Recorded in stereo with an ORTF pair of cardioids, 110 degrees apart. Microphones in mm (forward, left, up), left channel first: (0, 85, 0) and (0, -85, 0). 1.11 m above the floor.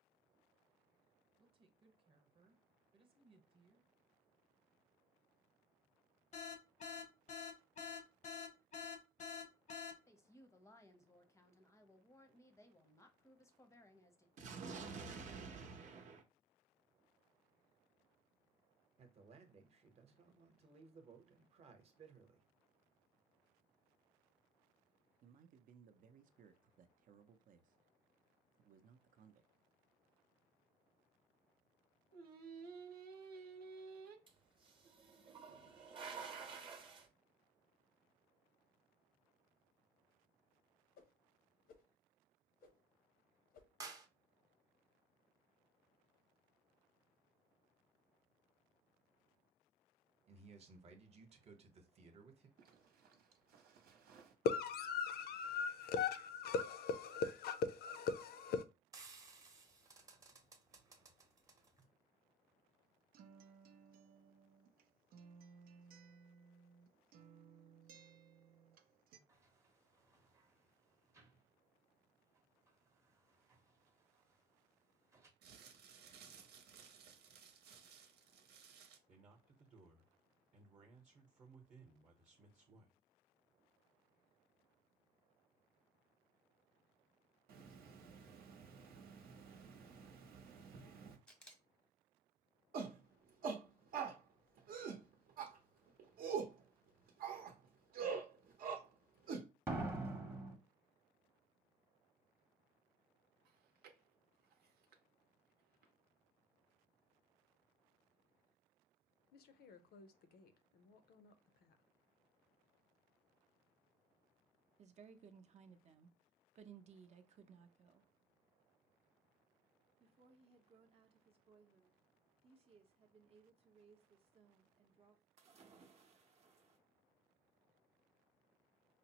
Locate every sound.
1.4 s a woman speaking: 30° right, 1.0 m
6.3 s an alarm: 45° left, 0.7 m
10.1 s a woman speaking: 15° left, 0.7 m
14.4 s an explosion: 45° right, 0.8 m
19.0 s a man speaking: 35° right, 0.9 m
25.2 s a man speaking: 50° right, 0.6 m
32.1 s singing: 60° right, 1.0 m
34.3 s a toilet flushing: 30° right, 0.9 m
41.0 s a whoosh: 55° left, 0.7 m
43.8 s a clap: 20° right, 0.7 m
50.3 s a man speaking: 35° right, 1.0 m
52.6 s a zipper: 60° right, 1.0 m
54.5 s a scream: 60° left, 0.5 m
58.9 s frying: 20° right, 0.9 m
63.1 s a guitar: 60° right, 0.6 m
69.3 s a sliding door: 15° right, 0.8 m
75.4 s crumpling: 65° right, 0.9 m
79.1 s a man speaking: 30° right, 0.9 m
87.5 s a hiss: 60° right, 0.9 m
91.3 s a camera shutter: 5° left, 0.8 m
92.7 s a shout: 55° right, 0.8 m
99.7 s a door slam: 10° right, 0.9 m
103.5 s chewing: 65° right, 0.8 m
109.3 s a woman speaking: 65° left, 0.6 m
114.8 s a woman speaking: 40° right, 0.6 m
120.0 s a woman speaking: 35° right, 0.7 m
125.4 s a splash: 35° right, 0.7 m